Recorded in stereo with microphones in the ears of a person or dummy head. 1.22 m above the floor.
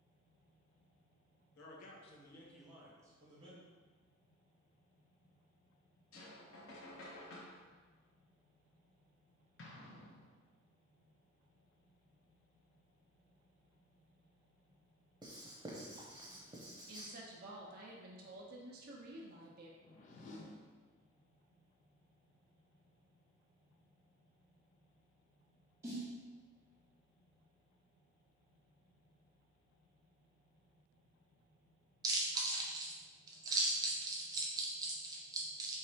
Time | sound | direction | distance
1.6 | a man speaking | 65° left (ahead or behind) | 1.1 m
6.1 | knocking | 80° left | 0.9 m
9.6 | an explosion | 70° left (ahead or behind) | 0.9 m
15.2 | writing | 25° right (ahead or behind) | 0.6 m
16.9 | a woman speaking | 60° right (ahead or behind) | 0.6 m
19.8 | a whoosh | 50° left (ahead or behind) | 0.7 m
25.8 | a snare drum | 20° right (ahead or behind) | 1.5 m
32.0 | chewing | 20° right (ahead or behind) | 0.7 m